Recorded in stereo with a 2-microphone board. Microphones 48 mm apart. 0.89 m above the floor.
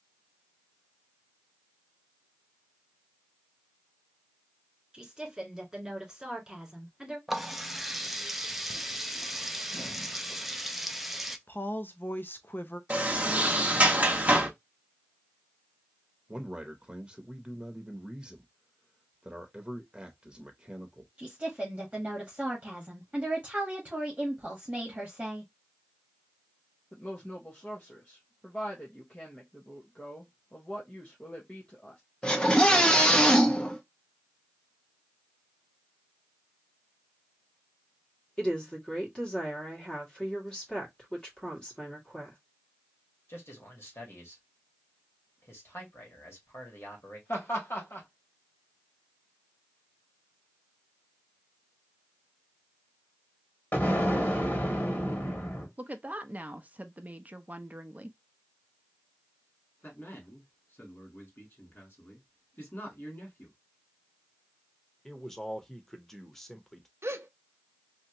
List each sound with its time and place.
4.9 s a woman speaking: 10° right (ahead or behind), 2 m
7.3 s a running tap: 5° right (ahead or behind), 0.5 m
11.5 s a woman speaking: 45° left (ahead or behind), 0.6 m
12.9 s a sliding door: 30° right (ahead or behind), 0.8 m
16.3 s a man speaking: 20° right (ahead or behind), 0.7 m
21.2 s a woman speaking: 25° right (ahead or behind), 1.3 m
26.9 s a woman speaking: 25° left (ahead or behind), 1.1 m
32.2 s a scream: 20° left (ahead or behind), 1.0 m
38.4 s a woman speaking: 20° left (ahead or behind), 2.0 m
43.3 s a man speaking: 60° left (ahead or behind), 1.7 m
47.3 s laughter: 55° left (ahead or behind), 1.9 m
53.7 s an explosion: 40° left (ahead or behind), 1.5 m
55.8 s a woman speaking: 35° right (ahead or behind), 0.6 m
59.8 s a man speaking: 45° left (ahead or behind), 2.5 m
65.0 s a man speaking: 5° left (ahead or behind), 0.7 m
67.0 s a gasp: 65° right (ahead or behind), 0.5 m